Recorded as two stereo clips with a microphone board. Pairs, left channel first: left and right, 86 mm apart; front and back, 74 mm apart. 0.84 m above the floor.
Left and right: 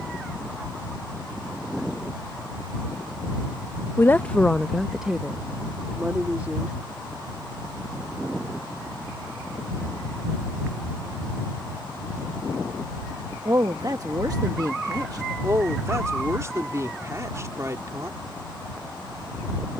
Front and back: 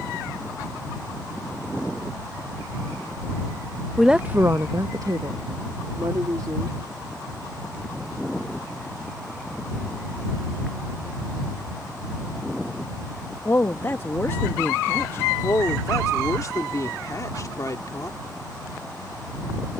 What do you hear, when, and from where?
4.0 s a woman speaking: 95° left; by 6.9 s 160° right
13.4 s a woman speaking: 55° right
15.4 s a woman speaking: 40° right